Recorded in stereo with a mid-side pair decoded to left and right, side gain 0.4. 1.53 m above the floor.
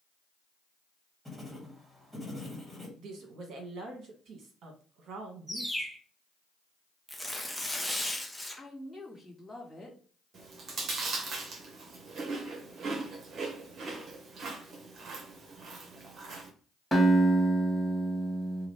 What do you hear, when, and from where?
1.2 s writing: 10° right, 2 m
3.0 s a woman speaking: 70° right, 1.4 m
5.5 s a bird: 10° right, 2 m
7.1 s tearing paper: straight ahead, 0.9 m
8.6 s a woman speaking: straight ahead, 2.0 m
10.3 s chewing: 60° right, 1.1 m
16.9 s a guitar: 10° left, 1.7 m